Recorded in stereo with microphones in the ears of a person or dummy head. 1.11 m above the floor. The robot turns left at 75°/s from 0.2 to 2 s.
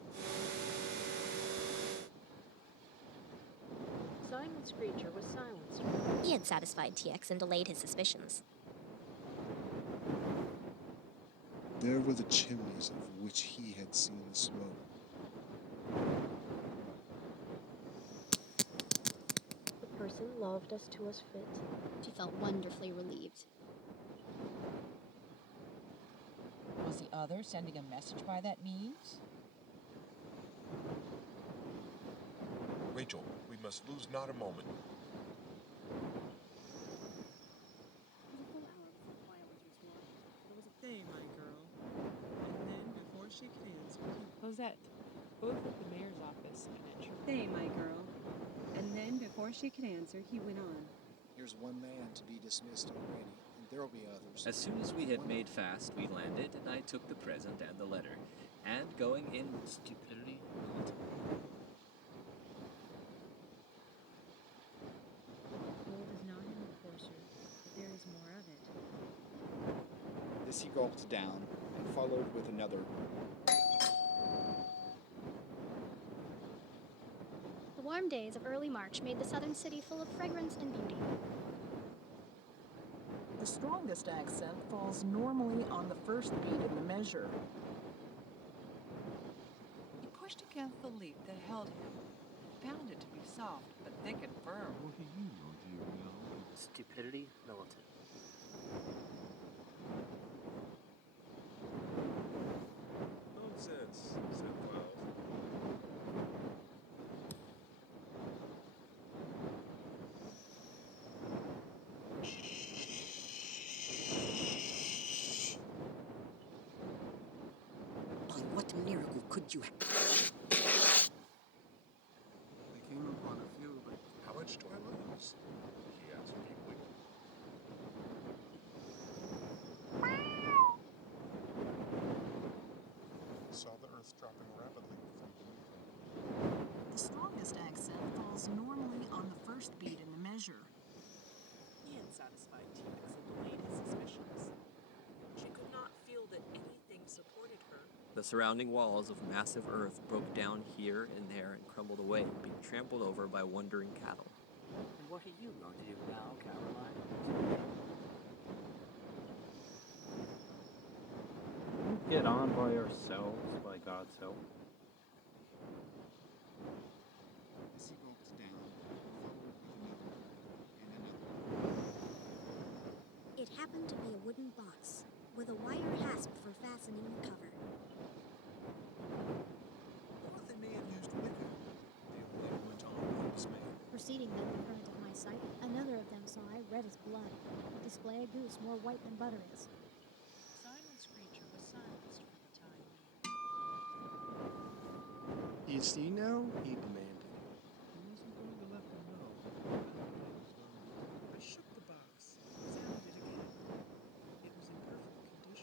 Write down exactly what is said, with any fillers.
Silence creature was silenced. Ian satisfied T X and delayed his suspicions. There were the chimneys of which he had seen the smoke. The person loved us to us fit. She felt wonderfully relieved. Was the other sending a message by that means? Rachel, we must lose not a moment. There was a day, my girl. And then, before she could answer, Cosette, both at the mayor's office and at your... Day, my girl. And then, before she could answer, he went on. Here's one man to be dismissed already, and there'll be others. As soon as we had made fast, we landed, and I took the present and the letter. And going in stupidity... This he gulped down, and followed with another. The warm days of early March made the southern city full of fragrance and beauty. The strongest accent falls normally on the first beat in the measure. He pushed against the leaf that held him, found it to be soft, but thick and firm. What do you know, dear Mel? Stupidity militant. Nonsense, said Miles. By what miracle could you have? I came upon a few, but how much do I lose? He asked feebly. Saw the earth dropping rapidly from beneath him. The strongest accent falls normally on the first beat in the measure. Ian satisfied T X and delayed his suspicions. She could not feel that anything supported her. The surrounding walls of massive earth broke down here and there and crumbled away, being trampled over by wandering cattle. And what are you going to do now, Caroline? Get on by ourselves, by God's help. As he gulped down, followed with another, and another. It happened to be a wooden box, with a wire hasp for fastening the cover. Or they may have used wicker. The old lady went on in dismay. Proceeding then in front of my sight, another of them saw I red as blood, display a goose more white than butter is. You see now? He demanded. He wasn't going to let them know. I shook the box, examined it again. It was in perfect condition.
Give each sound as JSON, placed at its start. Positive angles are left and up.
{"t": 4.2, "sound": "a woman speaking", "side_deg": 5}
{"t": 6.2, "sound": "a woman speaking", "side_deg": -65}
{"t": 11.8, "sound": "a man speaking", "side_deg": 40}
{"t": 18.3, "sound": "tearing paper", "side_deg": 0}
{"t": 19.8, "sound": "a woman speaking", "side_deg": 5}
{"t": 22.0, "sound": "a woman speaking", "side_deg": 25}
{"t": 26.8, "sound": "a woman speaking", "side_deg": -30}
{"t": 32.9, "sound": "a man speaking", "side_deg": -5}
{"t": 38.3, "sound": "a woman speaking", "side_deg": 60}
{"t": 40.8, "sound": "a woman speaking", "side_deg": -25}
{"t": 44.4, "sound": "a woman speaking", "side_deg": 35}
{"t": 47.3, "sound": "a woman speaking", "side_deg": -50}
{"t": 51.4, "sound": "a man speaking", "side_deg": -25}
{"t": 54.5, "sound": "a man speaking", "side_deg": -70}
{"t": 59.7, "sound": "a man speaking", "side_deg": 65}
{"t": 65.9, "sound": "a woman speaking", "side_deg": 0}
{"t": 70.5, "sound": "a man speaking", "side_deg": 35}
{"t": 73.5, "sound": "a doorbell", "side_deg": 65}
{"t": 77.8, "sound": "a woman speaking", "side_deg": 0}
{"t": 83.4, "sound": "a woman speaking", "side_deg": -25}
{"t": 90.0, "sound": "a woman speaking", "side_deg": 0}
{"t": 94.7, "sound": "a man speaking", "side_deg": -45}
{"t": 96.6, "sound": "a man speaking", "side_deg": -15}
{"t": 103.3, "sound": "a man speaking", "side_deg": 50}
{"t": 107.3, "sound": "a thud", "side_deg": 10}
{"t": 112.2, "sound": "cutlery clinking", "side_deg": 40}
{"t": 118.3, "sound": "a man speaking", "side_deg": -65}
{"t": 119.8, "sound": "writing", "side_deg": 10}
{"t": 122.7, "sound": "a man speaking", "side_deg": -80}
{"t": 124.2, "sound": "a man speaking", "side_deg": -15}
{"t": 130.0, "sound": "a cat meowing", "side_deg": -50}
{"t": 133.5, "sound": "a man speaking", "side_deg": 20}
{"t": 136.9, "sound": "a woman speaking", "side_deg": -80}
{"t": 139.9, "sound": "a snare drum", "side_deg": 55}
{"t": 141.8, "sound": "a woman speaking", "side_deg": -70}
{"t": 145.4, "sound": "a woman speaking", "side_deg": 75}
{"t": 148.2, "sound": "a man speaking", "side_deg": 75}
{"t": 155.0, "sound": "a man speaking", "side_deg": 15}
{"t": 161.8, "sound": "a man speaking", "side_deg": 15}
{"t": 167.7, "sound": "a man speaking", "side_deg": 55}
{"t": 173.4, "sound": "a woman speaking", "side_deg": 50}
{"t": 180.2, "sound": "a man speaking", "side_deg": 85}
{"t": 183.9, "sound": "a woman speaking", "side_deg": -65}
{"t": 190.6, "sound": "a woman speaking", "side_deg": 5}
{"t": 193.2, "sound": "a guitar", "side_deg": 5}
{"t": 195.7, "sound": "a man speaking", "side_deg": -75}
{"t": 197.9, "sound": "a man speaking", "side_deg": -50}
{"t": 201.3, "sound": "a woman speaking", "side_deg": 75}